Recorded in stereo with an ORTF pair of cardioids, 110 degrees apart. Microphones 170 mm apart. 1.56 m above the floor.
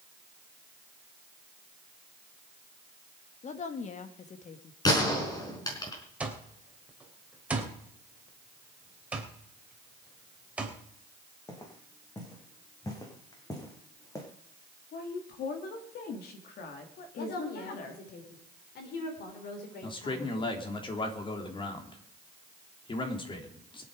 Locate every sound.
3.4 s a woman speaking: 45° left, 2 m
4.8 s a gunshot: 25° left, 5 m
6.2 s an alarm clock: 10° right, 3.5 m
11.5 s footsteps: 20° left, 5.5 m
14.9 s a woman speaking: 65° left, 3.5 m
17.1 s a woman speaking: 70° left, 5 m
19.8 s a man speaking: 30° left, 3.5 m